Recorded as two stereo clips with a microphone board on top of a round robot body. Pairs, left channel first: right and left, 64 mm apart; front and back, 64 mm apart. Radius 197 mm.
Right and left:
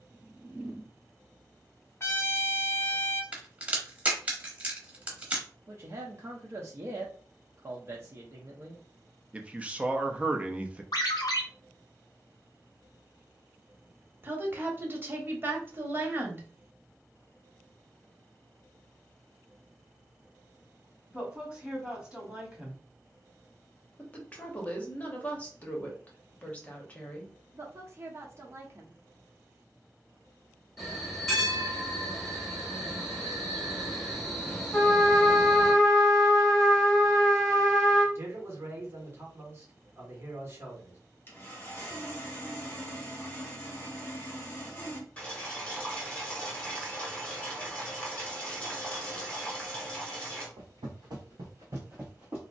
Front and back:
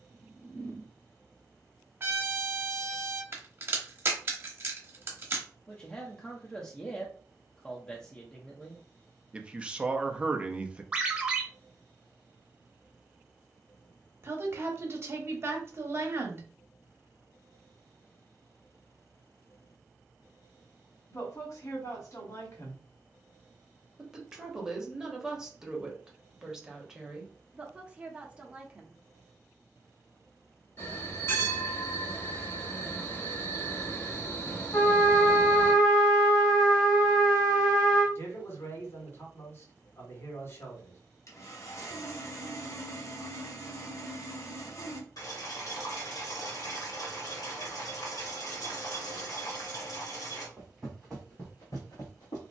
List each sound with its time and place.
0.1 s a whoosh: 15° left, 1.3 m
2.0 s a trumpet: 135° right, 0.8 m
3.3 s a crack: 150° left, 1.3 m
5.7 s a man speaking: 70° left, 0.9 m
9.3 s a man speaking: 135° left, 0.8 m
10.9 s a ringtone: 110° right, 0.6 m
14.2 s a woman speaking: 145° left, 1.2 m
21.1 s a woman speaking: 20° left, 1.7 m
24.0 s a woman speaking: 110° right, 1.2 m
27.5 s a woman speaking: 120° left, 1.1 m
30.8 s a bell: straight ahead, 1.7 m
34.7 s a trumpet: 10° right, 1.1 m
38.1 s a man speaking: 45° left, 1.6 m
41.3 s sawing: 30° right, 1.1 m
45.2 s boiling: 15° right, 1.2 m
50.6 s footsteps: 105° left, 0.7 m; by 52.4 s 15° left, 0.9 m